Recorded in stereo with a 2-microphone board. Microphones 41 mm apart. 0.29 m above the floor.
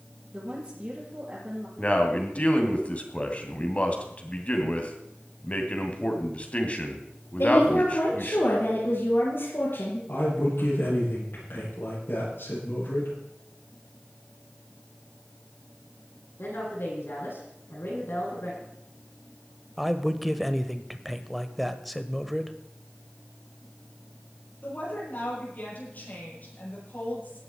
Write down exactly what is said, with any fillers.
The once beautiful Evan. Now, in dealing with this question, we must, to begin with, make an important distinction, without which we are quite sure that it was your misfortune. I would give anything to paint like that, said Mildred. Send off the babies, Alice, and ring the bell for breakfast. I would give anything to paint like that, said Mildred. The weather now began to change, and the cold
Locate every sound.
0.3 s a woman speaking: 30° right (ahead or behind), 6 m
1.8 s a man speaking: 35° left (ahead or behind), 2.5 m
7.4 s a woman speaking: 75° left (ahead or behind), 5.5 m
10.1 s a man speaking: 65° left (ahead or behind), 9 m
16.4 s a woman speaking: 75° left (ahead or behind), 10 m
19.8 s a man speaking: centre (ahead or behind), 0.9 m
24.6 s a woman speaking: 45° left (ahead or behind), 8.5 m